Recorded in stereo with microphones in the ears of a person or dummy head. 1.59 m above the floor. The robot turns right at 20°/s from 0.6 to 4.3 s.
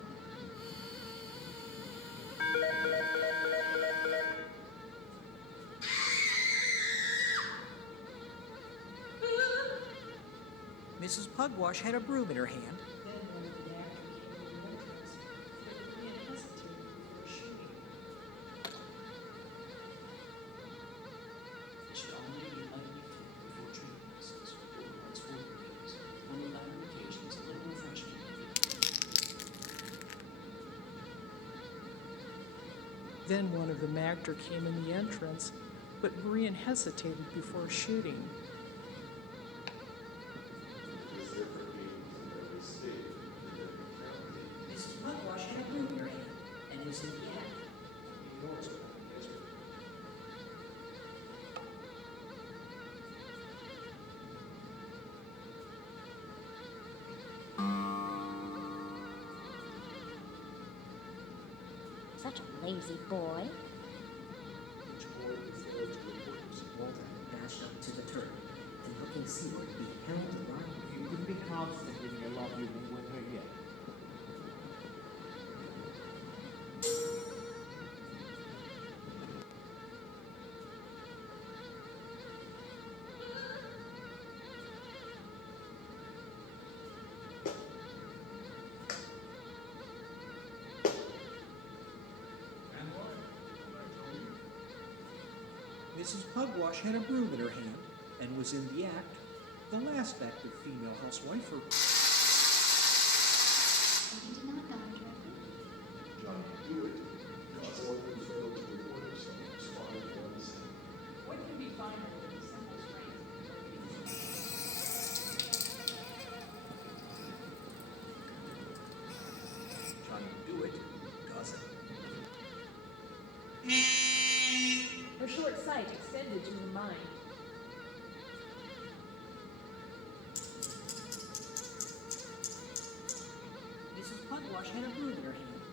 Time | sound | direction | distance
2.4 | a phone ringing | 65° left | 3 m
5.8 | a scream | 90° left | 7.5 m
9.2 | singing | 75° left (ahead or behind) | 4 m
11.0 | a man speaking | 60° left (ahead or behind) | 0.6 m
13.0 | a woman speaking | 45° left (ahead or behind) | 7 m
18.6 | a pop | 20° left (ahead or behind) | 2.0 m
21.9 | a man speaking | 30° left (ahead or behind) | 3.5 m
28.6 | crushing | 60° left (ahead or behind) | 0.6 m
33.3 | a woman speaking | 65° left (ahead or behind) | 0.6 m
39.7 | chopping | 65° left (ahead or behind) | 1.1 m
41.0 | a man speaking | 40° left (ahead or behind) | 5 m
44.7 | a man speaking | 65° left (ahead or behind) | 6.5 m
48.2 | a man speaking | 45° left (ahead or behind) | 9 m
51.6 | tapping | 55° right (ahead or behind) | 1.4 m
57.6 | a guitar | 20° left (ahead or behind) | 3.5 m
62.2 | a woman speaking | 20° left (ahead or behind) | 0.7 m
64.9 | a man speaking | 85° left | 3 m
66.7 | a man speaking | 75° left (ahead or behind) | 2 m
70.8 | a woman speaking | 10° left (ahead or behind) | 2 m
76.8 | a chime | centre (ahead or behind) | 1.6 m
83.2 | singing | 35° left (ahead or behind) | 3 m
87.5 | a clap | 50° left (ahead or behind) | 1.2 m
92.7 | a man speaking | 25° left (ahead or behind) | 7 m
95.9 | a man speaking | 65° right (ahead or behind) | 0.6 m
101.7 | a drill | 60° left (ahead or behind) | 2.5 m
104.1 | a woman speaking | 10° right (ahead or behind) | 4 m
106.2 | a man speaking | 25° right (ahead or behind) | 2.5 m
107.5 | a man speaking | 10° left (ahead or behind) | 5.5 m
111.2 | a woman speaking | 5° right (ahead or behind) | 9 m
114.1 | a running tap | 20° left (ahead or behind) | 1.1 m
120.0 | a man speaking | 60° left (ahead or behind) | 3 m
123.6 | a car horn | centre (ahead or behind) | 5.5 m
125.2 | a woman speaking | 45° left (ahead or behind) | 1.4 m
130.3 | scissors | 85° left | 8 m
133.9 | a man speaking | 30° left (ahead or behind) | 2 m